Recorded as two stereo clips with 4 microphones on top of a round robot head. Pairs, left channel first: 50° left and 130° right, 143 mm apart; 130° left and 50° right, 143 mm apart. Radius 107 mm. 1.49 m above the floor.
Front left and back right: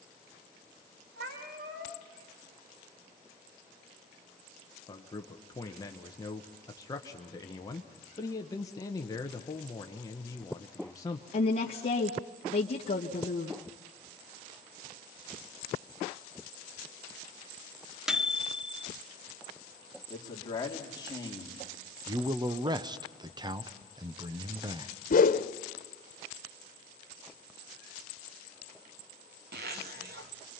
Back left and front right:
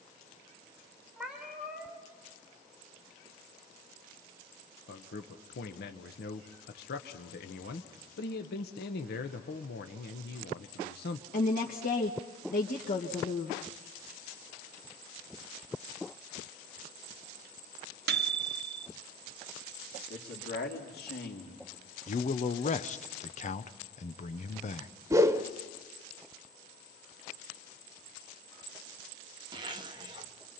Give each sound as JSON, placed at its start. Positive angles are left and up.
{"t": 1.2, "sound": "a cat meowing", "azimuth_deg": -135, "distance_m": 3.0}
{"t": 4.9, "sound": "a man speaking", "azimuth_deg": 120, "distance_m": 1.1}
{"t": 11.3, "sound": "a woman speaking", "azimuth_deg": 105, "distance_m": 1.8}
{"t": 18.1, "sound": "a microwave", "azimuth_deg": -40, "distance_m": 0.6}
{"t": 20.1, "sound": "a man speaking", "azimuth_deg": 115, "distance_m": 3.0}
{"t": 22.1, "sound": "a man speaking", "azimuth_deg": 170, "distance_m": 0.9}
{"t": 25.1, "sound": "a whoosh", "azimuth_deg": 20, "distance_m": 1.1}
{"t": 29.5, "sound": "a zipper", "azimuth_deg": -115, "distance_m": 1.4}